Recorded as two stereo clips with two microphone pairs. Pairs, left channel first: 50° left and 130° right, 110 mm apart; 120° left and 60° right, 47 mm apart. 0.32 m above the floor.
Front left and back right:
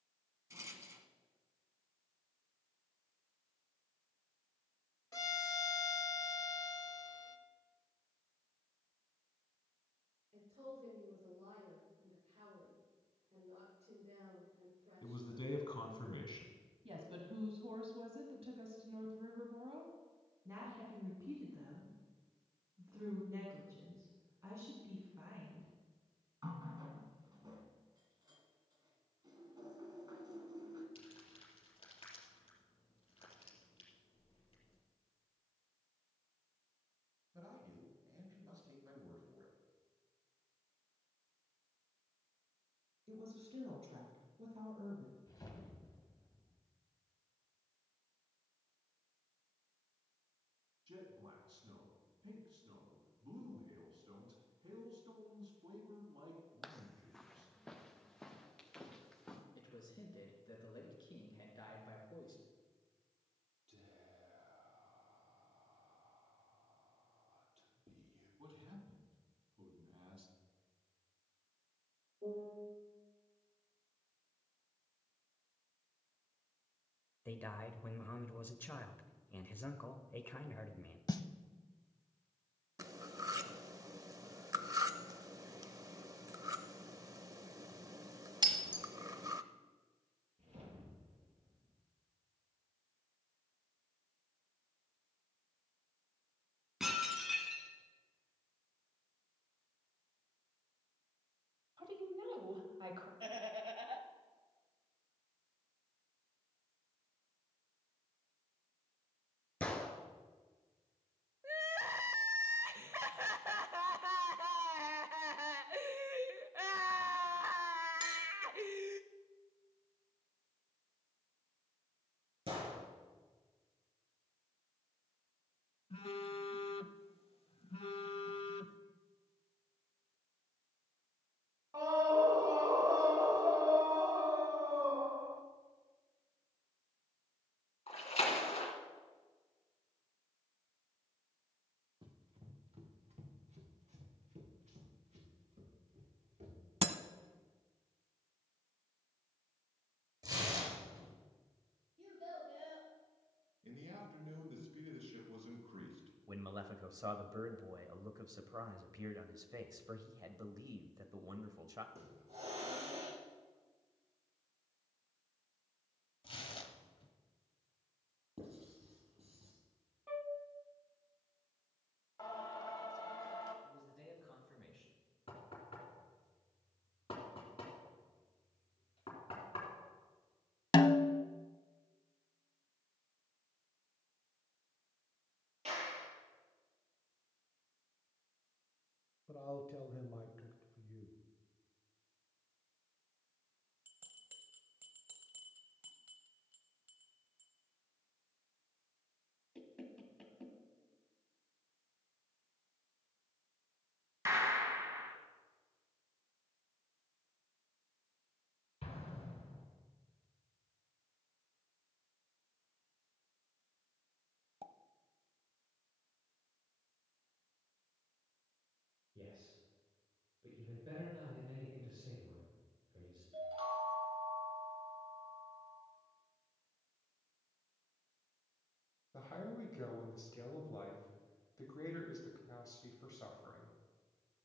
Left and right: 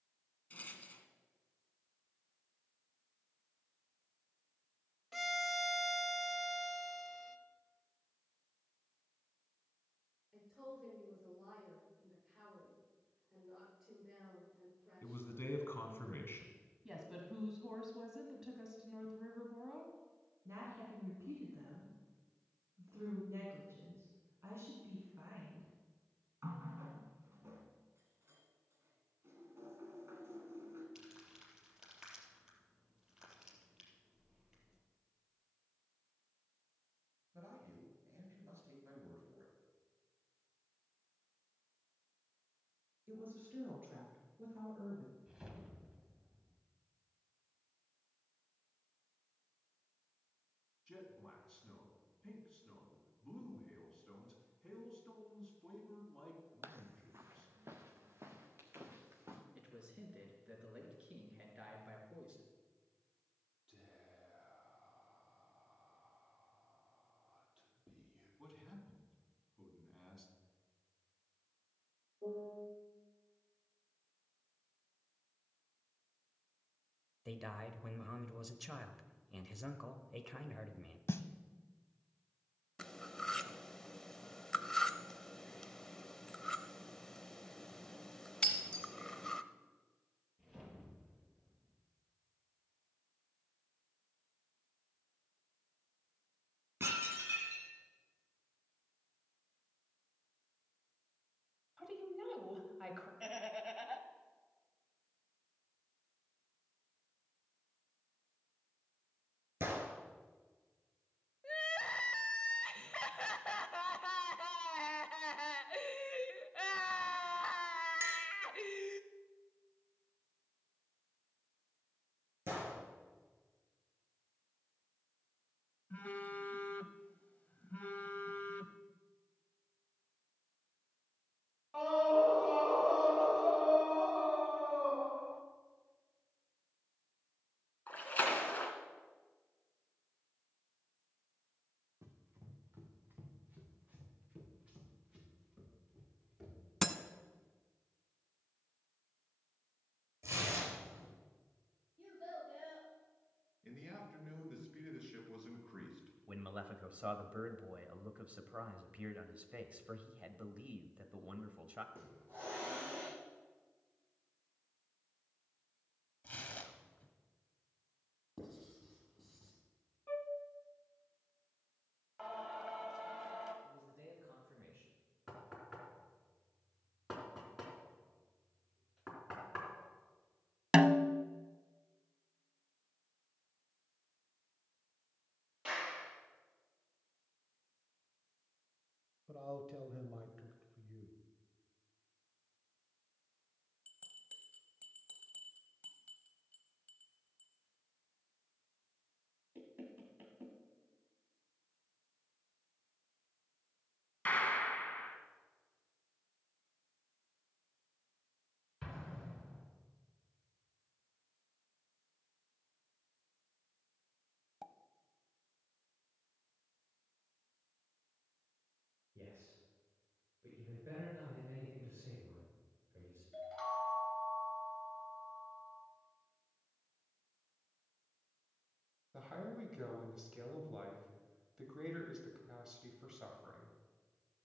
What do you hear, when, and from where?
0.5 s a rattle: 170° left, 1.1 m
5.1 s a violin: 20° left, 1.0 m
10.3 s a woman speaking: 140° right, 6 m
15.0 s a man speaking: 90° left, 3 m
16.9 s a woman speaking: 135° right, 1.8 m
20.4 s a woman speaking: 70° right, 3.5 m
26.4 s a running tap: 80° right, 2 m
30.9 s crumpling: 15° left, 3.5 m
37.3 s a man speaking: 70° right, 4.5 m
43.1 s a woman speaking: 105° right, 4.5 m
45.3 s a whoosh: 5° left, 1.8 m
50.9 s a man speaking: 150° right, 3.5 m
56.6 s footsteps: 40° right, 0.6 m; by 59.4 s 35° right, 4 m
59.5 s a man speaking: straight ahead, 4 m
63.7 s whispering: 135° right, 7 m
68.4 s a man speaking: 150° right, 3 m
72.2 s a piano: 100° right, 7 m
77.2 s a man speaking: 10° left, 0.9 m
81.1 s a snare drum: 105° left, 0.7 m
82.8 s cutlery clinking: 165° right, 0.5 m
88.4 s breaking glass: 170° right, 1.4 m
90.4 s a whoosh: 135° right, 4 m
96.8 s dishes clattering: 45° right, 2.5 m
101.8 s a woman speaking: 140° right, 1.7 m
103.2 s laughter: 130° right, 1.2 m
109.6 s a gunshot: 25° right, 2.5 m
111.4 s crying: straight behind, 0.5 m
118.0 s a clink: 85° right, 1.7 m
122.5 s a gunshot: 95° right, 4.5 m
125.9 s a phone buzzing: 65° left, 0.6 m
131.7 s a scream: 130° right, 1.3 m
137.9 s a splash: 60° left, 2.5 m
142.0 s running footsteps: 85° right, 2.5 m; by 146.6 s 135° right, 6.5 m
146.8 s breaking glass: 155° right, 0.6 m
150.2 s tearing paper: 75° right, 4.5 m
152.0 s a child speaking: 115° right, 6.5 m
153.6 s a man speaking: 135° right, 3.5 m
156.3 s a man speaking: 95° right, 1.1 m
161.9 s a hiss: 110° right, 4.5 m
166.2 s tearing paper: 70° left, 1.1 m
168.4 s writing: 150° right, 5.5 m
170.1 s a flute: 160° left, 0.8 m
172.2 s singing: 10° left, 2 m
173.6 s a man speaking: 35° right, 3 m
175.3 s knocking: 20° left, 3.5 m
180.7 s a snare drum: 5° left, 0.5 m
185.7 s a clap: 130° right, 6.5 m
189.3 s a man speaking: straight ahead, 1.0 m
193.8 s a bell: 165° left, 1.1 m
199.6 s knocking: 30° right, 2.5 m
204.2 s a gunshot: 170° left, 1.5 m
208.8 s an explosion: 35° left, 3.5 m
214.6 s a pop: 135° right, 0.7 m
219.2 s a man speaking: 80° right, 5 m
223.3 s a chime: 155° right, 4 m
229.1 s a man speaking: 10° left, 2 m